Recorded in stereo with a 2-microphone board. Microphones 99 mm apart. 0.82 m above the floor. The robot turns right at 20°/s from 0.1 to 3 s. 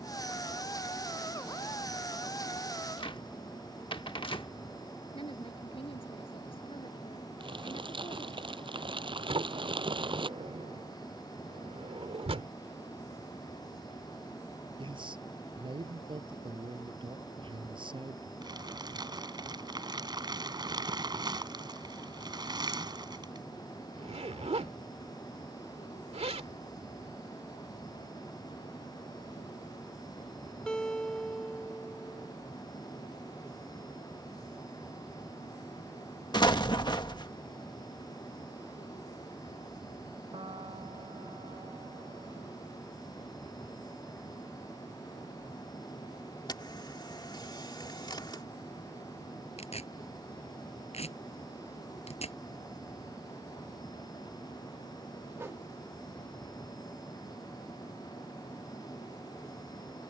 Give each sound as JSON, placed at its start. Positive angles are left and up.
{"t": 3.0, "sound": "a cupboard door", "side_deg": 55}
{"t": 5.1, "sound": "a woman speaking", "side_deg": 60}
{"t": 7.4, "sound": "crumpling", "side_deg": -55}
{"t": 9.3, "sound": "a sliding door", "side_deg": -70}
{"t": 14.8, "sound": "a man speaking", "side_deg": -50}
{"t": 18.4, "sound": "crumpling", "side_deg": -45}
{"t": 24.0, "sound": "a zipper", "side_deg": -80}
{"t": 30.7, "sound": "a guitar", "side_deg": 10}
{"t": 36.3, "sound": "an explosion", "side_deg": 45}
{"t": 40.3, "sound": "a piano", "side_deg": -65}
{"t": 46.5, "sound": "a camera shutter", "side_deg": 45}
{"t": 49.6, "sound": "tearing paper", "side_deg": 85}
{"t": 55.4, "sound": "a whoosh", "side_deg": -25}